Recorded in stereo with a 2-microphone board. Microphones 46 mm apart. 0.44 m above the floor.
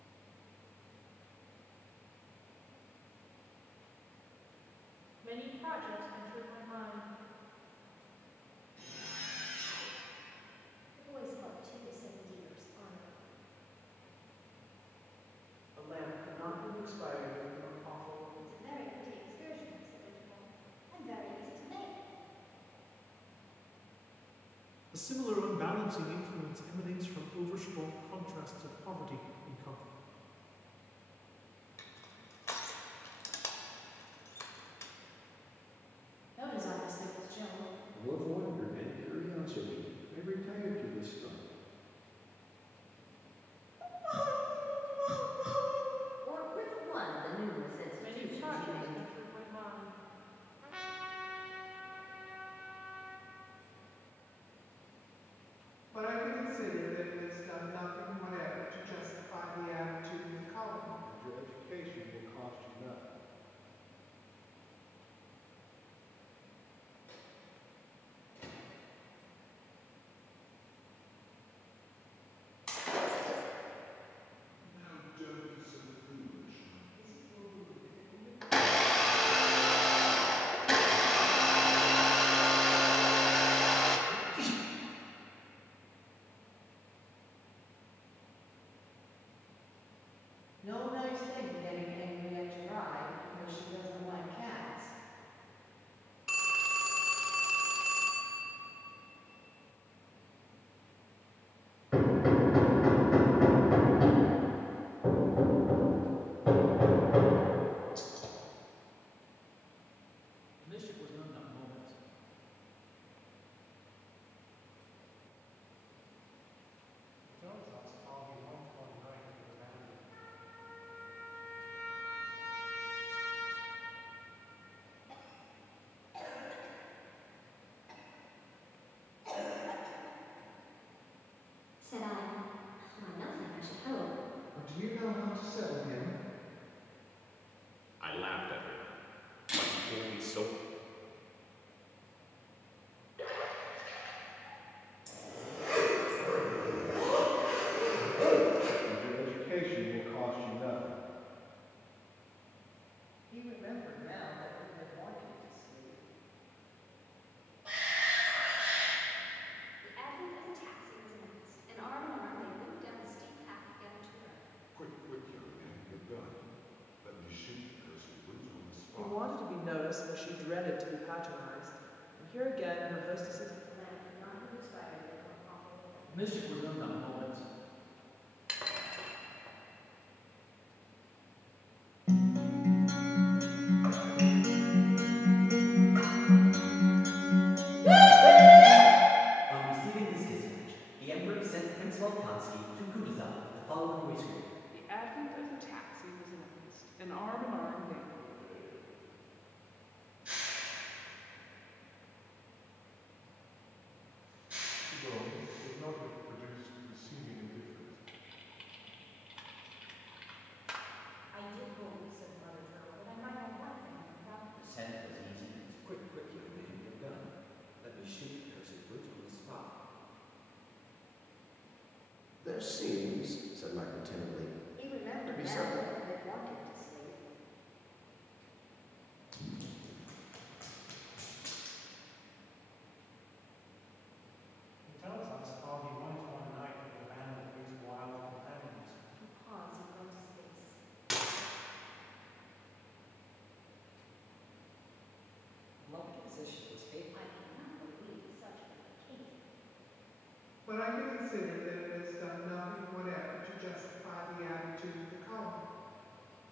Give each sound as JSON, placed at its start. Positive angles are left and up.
{"t": 5.2, "sound": "a woman speaking", "side_deg": -50, "distance_m": 1.5}
{"t": 8.8, "sound": "a zipper", "side_deg": 30, "distance_m": 1.5}
{"t": 11.0, "sound": "a woman speaking", "side_deg": -15, "distance_m": 2.0}
{"t": 15.8, "sound": "a woman speaking", "side_deg": -40, "distance_m": 2.0}
{"t": 18.4, "sound": "a woman speaking", "side_deg": -10, "distance_m": 3.0}
{"t": 24.9, "sound": "a man speaking", "side_deg": -10, "distance_m": 1.1}
{"t": 31.8, "sound": "crushing", "side_deg": 75, "distance_m": 0.6}
{"t": 36.4, "sound": "a woman speaking", "side_deg": 60, "distance_m": 2.5}
{"t": 37.9, "sound": "a man speaking", "side_deg": -25, "distance_m": 2.0}
{"t": 43.8, "sound": "crying", "side_deg": -20, "distance_m": 0.8}
{"t": 46.2, "sound": "a woman speaking", "side_deg": 50, "distance_m": 1.5}
{"t": 48.0, "sound": "a woman speaking", "side_deg": -35, "distance_m": 1.1}
{"t": 50.6, "sound": "a trumpet", "side_deg": -20, "distance_m": 0.5}
{"t": 55.9, "sound": "a woman speaking", "side_deg": 50, "distance_m": 2.5}
{"t": 61.0, "sound": "a man speaking", "side_deg": -20, "distance_m": 0.9}
{"t": 67.1, "sound": "a microwave", "side_deg": 45, "distance_m": 1.4}
{"t": 72.7, "sound": "breaking glass", "side_deg": 20, "distance_m": 1.5}
{"t": 74.5, "sound": "a man speaking", "side_deg": 30, "distance_m": 1.8}
{"t": 77.0, "sound": "a woman speaking", "side_deg": -35, "distance_m": 1.7}
{"t": 78.4, "sound": "a blender", "side_deg": 10, "distance_m": 0.7}
{"t": 84.1, "sound": "a sneeze", "side_deg": 5, "distance_m": 1.3}
{"t": 90.6, "sound": "a woman speaking", "side_deg": 35, "distance_m": 3.0}
{"t": 96.3, "sound": "a phone ringing", "side_deg": -5, "distance_m": 0.6}
{"t": 101.9, "sound": "hammering", "side_deg": 5, "distance_m": 1.6}
{"t": 108.0, "sound": "a gunshot", "side_deg": 20, "distance_m": 1.2}
{"t": 110.6, "sound": "a man speaking", "side_deg": -10, "distance_m": 1.4}
{"t": 117.2, "sound": "a man speaking", "side_deg": -50, "distance_m": 1.3}
{"t": 120.1, "sound": "a trumpet", "side_deg": 70, "distance_m": 1.4}
{"t": 125.1, "sound": "a cough", "side_deg": 5, "distance_m": 1.4}
{"t": 131.8, "sound": "a woman speaking", "side_deg": 40, "distance_m": 1.6}
{"t": 134.6, "sound": "a man speaking", "side_deg": 40, "distance_m": 1.5}
{"t": 138.0, "sound": "a man speaking", "side_deg": 10, "distance_m": 1.0}
{"t": 139.5, "sound": "a camera shutter", "side_deg": -10, "distance_m": 2.0}
{"t": 143.2, "sound": "a splash", "side_deg": 40, "distance_m": 1.9}
{"t": 145.1, "sound": "a zipper", "side_deg": 10, "distance_m": 2.0}
{"t": 148.8, "sound": "a man speaking", "side_deg": 40, "distance_m": 2.0}
{"t": 153.3, "sound": "a woman speaking", "side_deg": 50, "distance_m": 2.0}
{"t": 157.7, "sound": "a shout", "side_deg": -30, "distance_m": 2.5}
{"t": 159.8, "sound": "a woman speaking", "side_deg": 10, "distance_m": 2.0}
{"t": 164.8, "sound": "a man speaking", "side_deg": 40, "distance_m": 1.2}
{"t": 169.0, "sound": "a woman speaking", "side_deg": -10, "distance_m": 0.9}
{"t": 173.7, "sound": "a woman speaking", "side_deg": 35, "distance_m": 1.9}
{"t": 176.1, "sound": "a man speaking", "side_deg": 65, "distance_m": 2.0}
{"t": 178.5, "sound": "dishes clattering", "side_deg": -20, "distance_m": 0.7}
{"t": 182.1, "sound": "a guitar", "side_deg": -70, "distance_m": 0.9}
{"t": 187.8, "sound": "a scream", "side_deg": 15, "distance_m": 1.3}
{"t": 189.5, "sound": "a man speaking", "side_deg": 20, "distance_m": 2.5}
{"t": 194.7, "sound": "a woman speaking", "side_deg": 30, "distance_m": 0.9}
{"t": 198.2, "sound": "a rattle", "side_deg": -25, "distance_m": 2.5}
{"t": 204.8, "sound": "a man speaking", "side_deg": 20, "distance_m": 1.9}
{"t": 208.1, "sound": "typing on a keyboard", "side_deg": -15, "distance_m": 0.7}
{"t": 211.3, "sound": "a woman speaking", "side_deg": -50, "distance_m": 1.8}
{"t": 214.5, "sound": "a man speaking", "side_deg": 45, "distance_m": 1.8}
{"t": 215.8, "sound": "a man speaking", "side_deg": -20, "distance_m": 1.7}
{"t": 222.4, "sound": "a man speaking", "side_deg": 5, "distance_m": 1.1}
{"t": 224.8, "sound": "a woman speaking", "side_deg": 40, "distance_m": 1.1}
{"t": 229.3, "sound": "running footsteps", "side_deg": 25, "distance_m": 1.1}
{"t": 231.7, "sound": "keys jangling", "side_deg": 25, "distance_m": 1.2}
{"t": 234.9, "sound": "a man speaking", "side_deg": -10, "distance_m": 3.0}
{"t": 239.2, "sound": "a woman speaking", "side_deg": -50, "distance_m": 1.6}
{"t": 241.1, "sound": "dishes clattering", "side_deg": -5, "distance_m": 0.8}
{"t": 245.8, "sound": "a man speaking", "side_deg": -60, "distance_m": 1.8}
{"t": 247.1, "sound": "a woman speaking", "side_deg": -60, "distance_m": 1.5}
{"t": 250.7, "sound": "a woman speaking", "side_deg": 45, "distance_m": 1.5}